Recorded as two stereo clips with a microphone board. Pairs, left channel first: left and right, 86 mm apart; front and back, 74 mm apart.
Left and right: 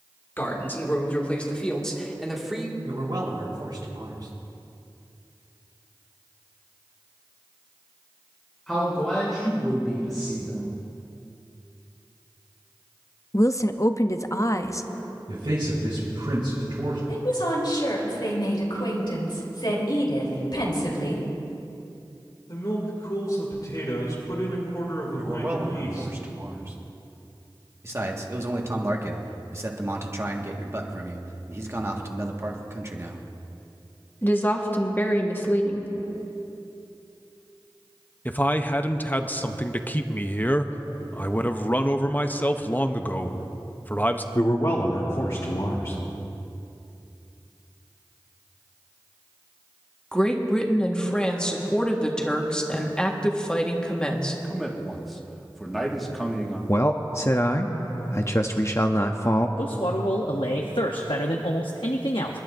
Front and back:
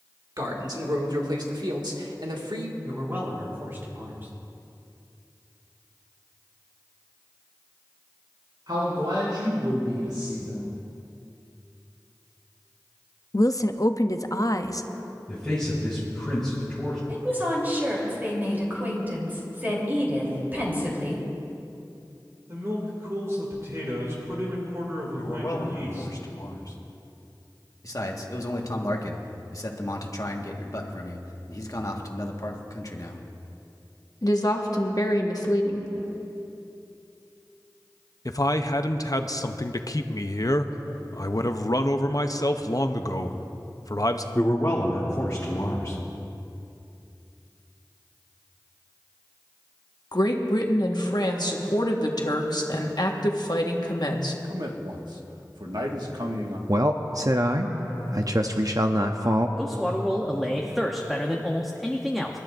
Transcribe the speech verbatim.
Gardens and roads replace the fields, and the free you were well aware forced farms. How glad you would be to see them. Wilson opened his eyes. The face of this Prince of Tortal. It was on shirts they made acquaintance, said Edith, pensively. The milk cools the potatoes, put in a quarter of the right well east. Besides, it was only Tom Larkin who set them on to try and get your butt from you, and he's gone off to another part of the country now. It is often very misleading. If I hadn't had something to keep me here, I would have run over myself long ago. For I've... We were well on our course to Mars. Great Britain and France supported the Turks, and active fighting commenced. Come at once, for night is coming on. Well, said I, I trust we shall not fall. Those water will allay thirst better than almost anything else.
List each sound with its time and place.
0.4 s a man speaking: 150° left, 2 m; by 2.8 s 175° right, 1.9 m
2.9 s a man speaking: 120° right, 4 m
8.7 s a woman speaking: 175° left, 5.5 m
13.3 s a woman speaking: 40° left, 0.6 m
15.3 s a man speaking: 85° right, 4.5 m
17.1 s a woman speaking: 115° left, 3.5 m
22.5 s a man speaking: 130° left, 2.5 m
25.2 s a man speaking: 35° right, 3 m
27.8 s a man speaking: 35° right, 1.5 m
34.2 s a woman speaking: 25° left, 1.3 m
38.2 s a man speaking: 25° left, 0.7 m
44.4 s a man speaking: 50° left, 1.4 m
50.1 s a woman speaking: 10° left, 1.4 m
54.4 s a man speaking: straight behind, 1.6 m
56.7 s a man speaking: 145° left, 0.6 m
59.6 s a man speaking: 90° left, 0.8 m